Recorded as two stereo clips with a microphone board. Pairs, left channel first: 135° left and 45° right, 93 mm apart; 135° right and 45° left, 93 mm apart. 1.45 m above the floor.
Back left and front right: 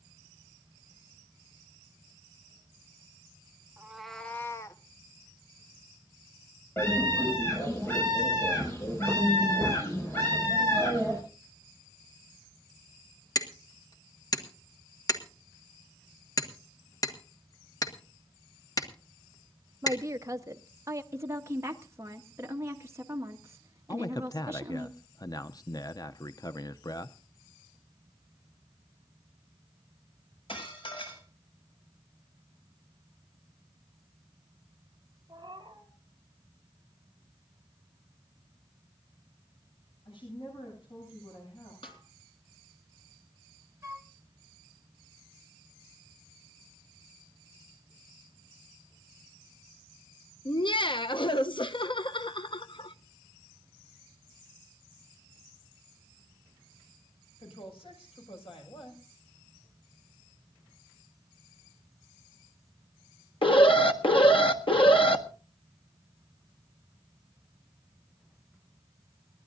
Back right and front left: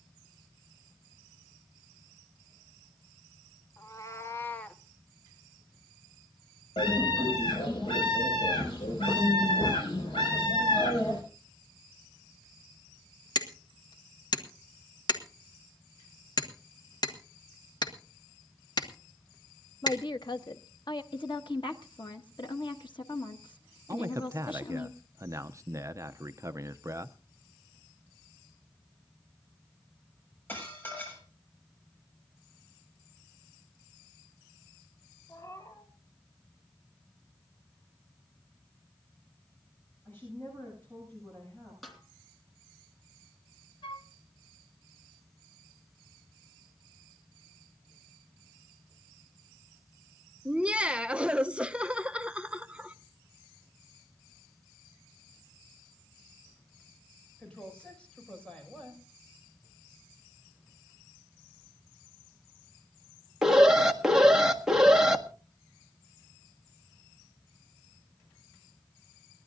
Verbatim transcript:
My dear cousin. Oh yeah, Isabel came back to Florence, but only after several months. I'll wake up Tad, I guess, announced Ned after recovering his breath. I should never have told you what I have. Yes! Control six for Poseidon one.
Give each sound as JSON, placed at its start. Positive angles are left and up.
{"t": 3.8, "sound": "a cat meowing", "azimuth_deg": -115, "distance_m": 1.0}
{"t": 6.8, "sound": "a scream", "azimuth_deg": -160, "distance_m": 6.0}
{"t": 13.3, "sound": "hammering", "azimuth_deg": -175, "distance_m": 1.8}
{"t": 19.8, "sound": "a woman speaking", "azimuth_deg": -100, "distance_m": 1.0}
{"t": 21.1, "sound": "a woman speaking", "azimuth_deg": -105, "distance_m": 1.6}
{"t": 23.9, "sound": "a man speaking", "azimuth_deg": 95, "distance_m": 0.5}
{"t": 30.5, "sound": "dishes clattering", "azimuth_deg": 155, "distance_m": 7.0}
{"t": 35.3, "sound": "a cat meowing", "azimuth_deg": -85, "distance_m": 7.0}
{"t": 40.0, "sound": "a woman speaking", "azimuth_deg": 150, "distance_m": 9.5}
{"t": 41.8, "sound": "a snare drum", "azimuth_deg": 135, "distance_m": 3.5}
{"t": 43.8, "sound": "a flute", "azimuth_deg": -105, "distance_m": 1.3}
{"t": 50.5, "sound": "laughter", "azimuth_deg": 120, "distance_m": 0.7}
{"t": 57.4, "sound": "a woman speaking", "azimuth_deg": 145, "distance_m": 5.5}
{"t": 63.4, "sound": "an alarm", "azimuth_deg": 125, "distance_m": 1.4}